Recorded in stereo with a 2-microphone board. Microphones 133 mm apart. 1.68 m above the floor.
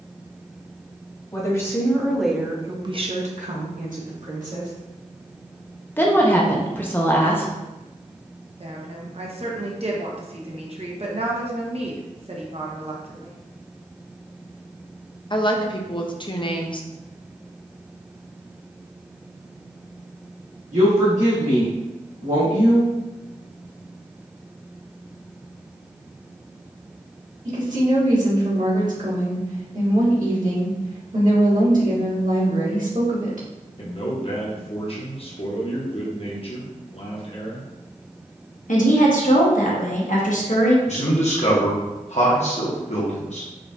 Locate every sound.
1.3 s a woman speaking: 25° left (ahead or behind), 1.1 m; by 4.7 s 80° right, 1.2 m
6.0 s a woman speaking: 15° left (ahead or behind), 0.5 m
8.6 s a woman speaking: 50° right (ahead or behind), 0.7 m
15.3 s a woman speaking: 40° left (ahead or behind), 0.5 m
20.7 s a woman speaking: 80° right, 1.4 m
27.4 s a woman speaking: 75° right (ahead or behind), 1.5 m
33.8 s a man speaking: 45° left (ahead or behind), 1.0 m
38.7 s a woman speaking: 75° left (ahead or behind), 1.0 m
40.9 s a man speaking: 60° left (ahead or behind), 1.0 m